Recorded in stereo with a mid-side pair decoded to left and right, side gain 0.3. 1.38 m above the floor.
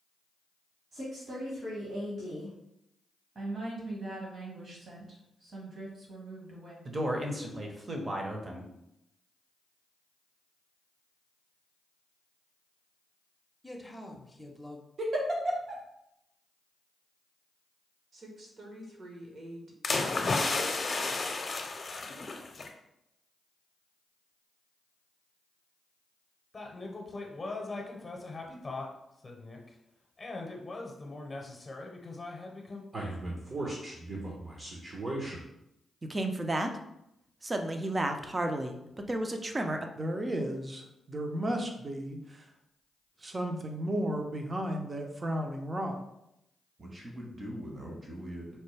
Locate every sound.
0.9 s a woman speaking: 65° right, 1.6 m
3.4 s a woman speaking: 65° right, 1.5 m
6.8 s a man speaking: 45° right, 0.9 m
13.6 s a woman speaking: straight ahead, 0.7 m
15.0 s a giggle: 65° right, 0.8 m
18.1 s a woman speaking: 65° right, 1.1 m
19.8 s a splash: 40° left, 0.7 m
26.5 s a man speaking: 35° left, 0.8 m
32.9 s a man speaking: 55° right, 0.9 m
36.0 s a man speaking: 35° right, 0.5 m
40.0 s a man speaking: 40° right, 0.6 m
46.8 s a man speaking: 45° right, 1.1 m